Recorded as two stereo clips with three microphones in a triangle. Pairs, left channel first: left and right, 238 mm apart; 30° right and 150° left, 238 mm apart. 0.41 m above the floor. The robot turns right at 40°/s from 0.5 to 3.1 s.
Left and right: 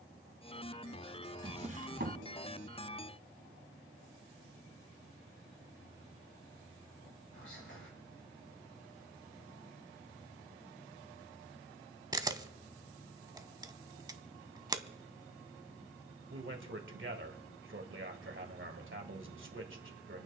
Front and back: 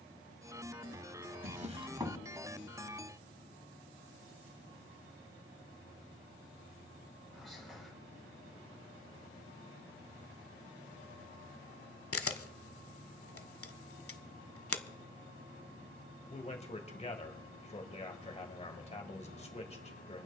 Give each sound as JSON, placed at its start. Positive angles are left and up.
{"t": 1.4, "sound": "a drawer", "azimuth_deg": -155, "distance_m": 1.4}
{"t": 7.3, "sound": "whispering", "azimuth_deg": 60, "distance_m": 3.5}
{"t": 12.1, "sound": "a camera shutter", "azimuth_deg": -15, "distance_m": 0.8}
{"t": 16.3, "sound": "a man speaking", "azimuth_deg": -85, "distance_m": 2.0}